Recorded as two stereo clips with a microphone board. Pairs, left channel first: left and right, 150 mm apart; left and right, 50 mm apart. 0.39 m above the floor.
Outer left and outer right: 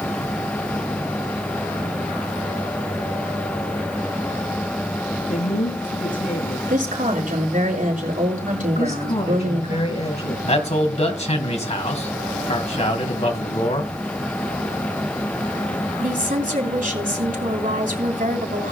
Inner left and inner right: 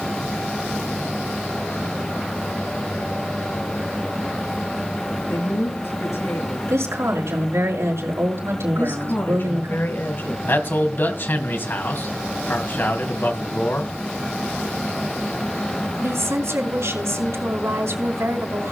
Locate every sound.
5.3 s a woman speaking: 60° left (ahead or behind), 6 m
6.7 s a woman speaking: 65° right (ahead or behind), 5 m
8.8 s a woman speaking: 45° left (ahead or behind), 6 m
10.4 s a man speaking: 45° left (ahead or behind), 2.5 m
16.0 s a woman speaking: 65° right (ahead or behind), 3 m